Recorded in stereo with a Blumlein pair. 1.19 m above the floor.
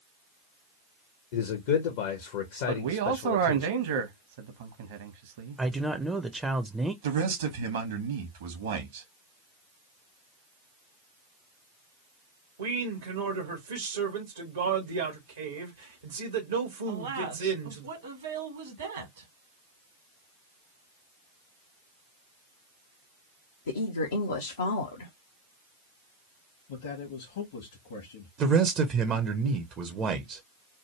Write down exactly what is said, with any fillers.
It is a good device for exciting. But we also are attention. in danger, said the Pumpkinhead anxiously. I do not know the child's name. The rest of him underneath was white. Queen can order her fish servants to guard the outer cave and see that no food Alas, gets in. To... What avail was that? The eager English followed. But that it was hopeless to question. The rest of him underneath was white.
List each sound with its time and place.
1.3 s a man speaking: 50° left, 0.8 m
2.7 s a man speaking: 55° right, 1.0 m
5.6 s a man speaking: 5° right, 0.6 m
7.0 s a man speaking: 60° right, 1.2 m
12.6 s a man speaking: 70° right, 1.1 m
16.9 s a woman speaking: 65° right, 1.4 m
23.7 s a woman speaking: 65° left, 0.7 m
26.7 s a man speaking: 55° left, 1.1 m
28.4 s a man speaking: 25° right, 0.6 m